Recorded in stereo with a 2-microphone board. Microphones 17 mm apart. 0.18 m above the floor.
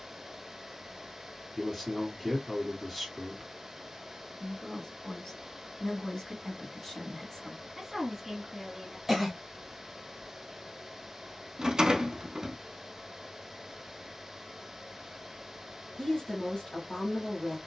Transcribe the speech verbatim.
Você não get out of the screw. And girls, boys, no boys could ever have shown that song. I saw this game clearly enough. He is the most abominable wretch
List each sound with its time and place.
1.6 s a man speaking: centre (ahead or behind), 1.7 m
4.4 s a woman speaking: 30° left (ahead or behind), 1.6 m
7.8 s a woman speaking: 25° right (ahead or behind), 2 m
9.1 s a cough: 25° right (ahead or behind), 1.6 m
11.6 s a rattle: 50° right (ahead or behind), 0.6 m
16.0 s a woman speaking: 40° left (ahead or behind), 1.6 m